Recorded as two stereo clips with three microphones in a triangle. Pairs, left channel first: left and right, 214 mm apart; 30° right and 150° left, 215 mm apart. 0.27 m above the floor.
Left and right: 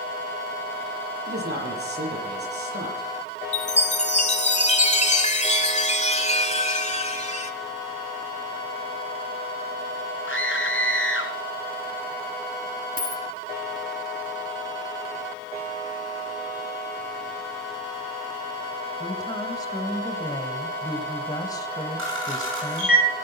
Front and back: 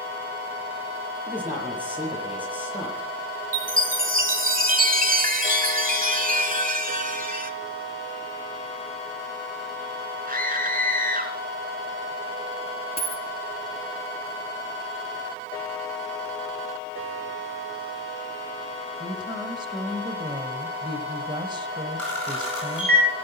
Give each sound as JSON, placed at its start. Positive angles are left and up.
{"t": 1.3, "sound": "a man speaking", "azimuth_deg": -130, "distance_m": 6.5}
{"t": 3.5, "sound": "a chime", "azimuth_deg": 130, "distance_m": 1.2}
{"t": 10.3, "sound": "a scream", "azimuth_deg": 105, "distance_m": 2.5}
{"t": 13.0, "sound": "a dropped coin", "azimuth_deg": -95, "distance_m": 1.3}
{"t": 19.0, "sound": "a woman speaking", "azimuth_deg": 130, "distance_m": 1.2}
{"t": 22.0, "sound": "a camera shutter", "azimuth_deg": -115, "distance_m": 10.0}